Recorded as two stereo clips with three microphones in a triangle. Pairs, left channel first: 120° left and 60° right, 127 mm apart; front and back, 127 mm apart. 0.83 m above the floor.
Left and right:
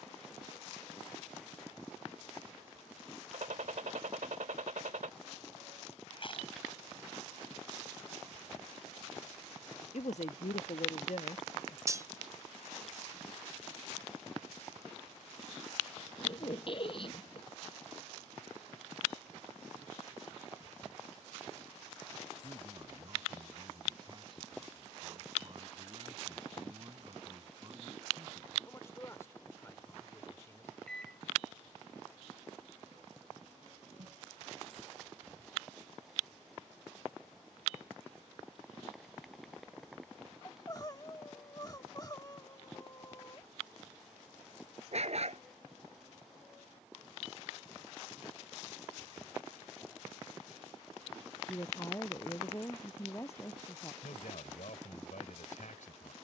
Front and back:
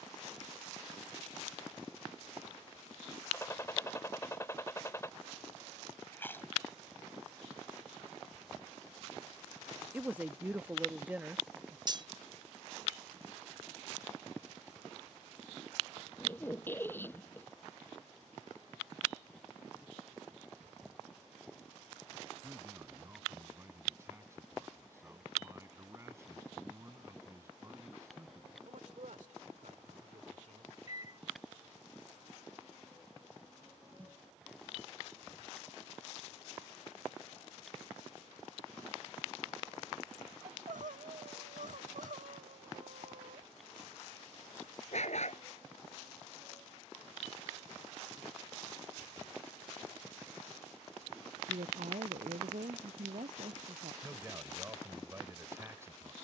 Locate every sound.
3.3 s a gunshot: 65° right
6.1 s chewing: 75° left
9.9 s a woman speaking: 105° left
11.9 s cutlery clinking: 130° right
16.2 s a squeak: 75° left
22.4 s a man speaking: 110° right
28.6 s a man speaking: 175° right
30.9 s a microwave: 160° right
34.0 s a snare drum: 80° right
40.5 s crying: straight behind
44.9 s a dog barking: 25° right
51.5 s a woman speaking: 170° right
54.0 s a man speaking: 110° left